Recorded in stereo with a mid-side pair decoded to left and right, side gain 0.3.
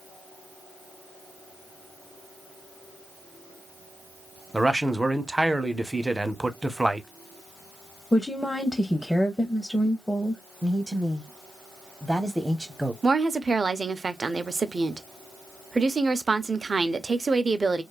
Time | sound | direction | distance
4.5 | a man speaking | 15° right | 0.7 m
8.1 | a woman speaking | 20° left | 0.8 m
10.6 | a man speaking | 20° right | 0.7 m
13.0 | a woman speaking | 40° right | 0.5 m